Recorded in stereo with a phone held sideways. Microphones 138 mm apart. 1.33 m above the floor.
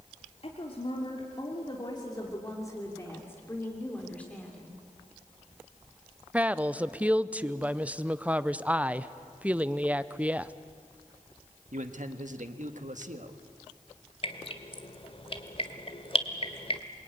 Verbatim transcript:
Echoes murmured only the voices of the ones who advanced, bringing new understanding. Prattles appealed to by Missus Macawber's eye, feelingly acquiesced. You intend visiting Il Coloseo?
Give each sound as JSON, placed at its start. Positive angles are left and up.
{"t": 0.4, "sound": "a woman speaking", "side_deg": 45, "distance_m": 3.0}
{"t": 6.3, "sound": "a woman speaking", "side_deg": -10, "distance_m": 0.6}
{"t": 11.7, "sound": "a man speaking", "side_deg": -65, "distance_m": 1.6}
{"t": 14.2, "sound": "dripping", "side_deg": 40, "distance_m": 1.4}